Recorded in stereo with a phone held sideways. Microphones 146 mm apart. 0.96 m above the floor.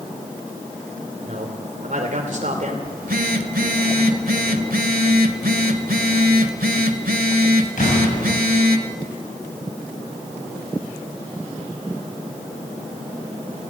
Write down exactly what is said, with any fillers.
No. Right, I'm going to have to start again.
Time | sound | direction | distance
1.3 | a man speaking | 60° right (ahead or behind) | 3 m
2.9 | a phone buzzing | 80° right | 1.8 m
7.8 | an explosion | 65° left (ahead or behind) | 7 m